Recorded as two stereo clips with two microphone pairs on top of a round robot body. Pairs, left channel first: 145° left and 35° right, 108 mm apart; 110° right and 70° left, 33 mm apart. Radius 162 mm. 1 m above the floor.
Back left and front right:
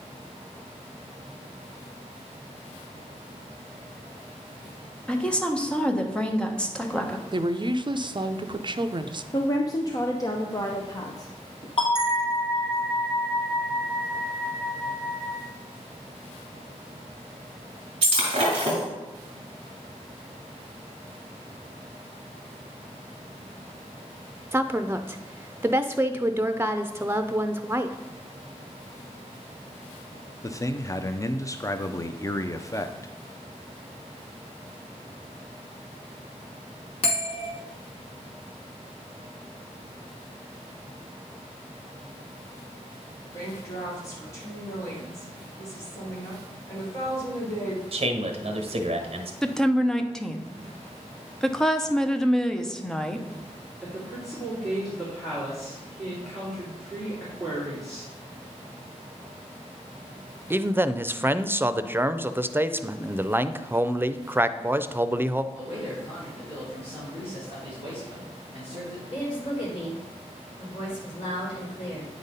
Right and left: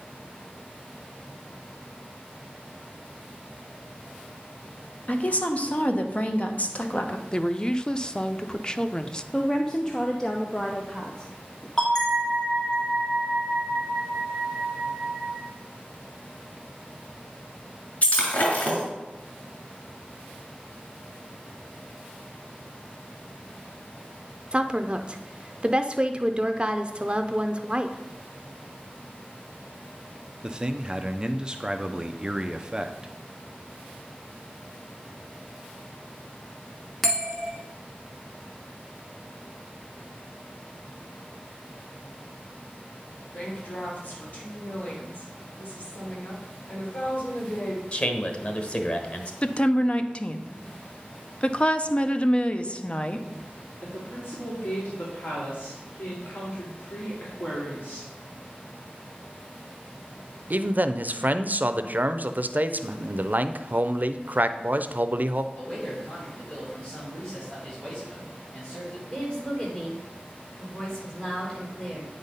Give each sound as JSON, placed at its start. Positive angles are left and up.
{"t": 5.1, "sound": "a woman speaking", "azimuth_deg": -140, "distance_m": 1.2}
{"t": 7.3, "sound": "a woman speaking", "azimuth_deg": -70, "distance_m": 0.7}
{"t": 9.3, "sound": "a woman speaking", "azimuth_deg": -170, "distance_m": 0.9}
{"t": 11.8, "sound": "a bell", "azimuth_deg": 175, "distance_m": 1.6}
{"t": 18.0, "sound": "breaking glass", "azimuth_deg": -80, "distance_m": 2.0}
{"t": 24.5, "sound": "a woman speaking", "azimuth_deg": 5, "distance_m": 0.7}
{"t": 30.4, "sound": "a man speaking", "azimuth_deg": 140, "distance_m": 0.6}
{"t": 37.0, "sound": "a bell", "azimuth_deg": 170, "distance_m": 2.0}
{"t": 43.3, "sound": "a woman speaking", "azimuth_deg": -155, "distance_m": 3.0}
{"t": 47.9, "sound": "a man speaking", "azimuth_deg": -70, "distance_m": 1.1}
{"t": 49.4, "sound": "a woman speaking", "azimuth_deg": -135, "distance_m": 0.8}
{"t": 53.8, "sound": "a woman speaking", "azimuth_deg": -130, "distance_m": 3.0}
{"t": 60.5, "sound": "a man speaking", "azimuth_deg": 30, "distance_m": 0.6}
{"t": 65.5, "sound": "a man speaking", "azimuth_deg": 180, "distance_m": 4.5}
{"t": 69.1, "sound": "a woman speaking", "azimuth_deg": -175, "distance_m": 4.0}